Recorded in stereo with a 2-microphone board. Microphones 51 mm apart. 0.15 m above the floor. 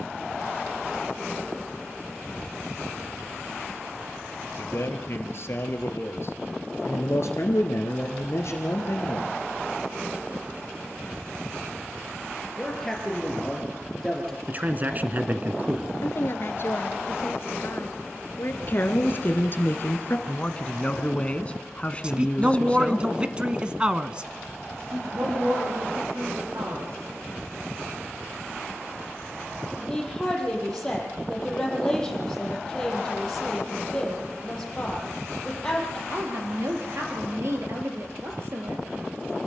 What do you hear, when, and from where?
4.4 s a man speaking: 55° left (ahead or behind), 3 m
6.8 s a man speaking: 60° left (ahead or behind), 2 m
12.6 s a man speaking: 5° left (ahead or behind), 3.5 m
14.5 s a man speaking: 35° right (ahead or behind), 1.7 m
16.0 s a woman speaking: 55° left (ahead or behind), 1.9 m
18.7 s a woman speaking: 45° left (ahead or behind), 1.9 m
20.3 s a man speaking: 25° left (ahead or behind), 1.2 m
22.0 s a man speaking: 20° right (ahead or behind), 1.1 m
24.8 s a man speaking: 55° right (ahead or behind), 6.5 m
29.8 s a woman speaking: 15° left (ahead or behind), 6 m
36.1 s a woman speaking: 55° right (ahead or behind), 3.5 m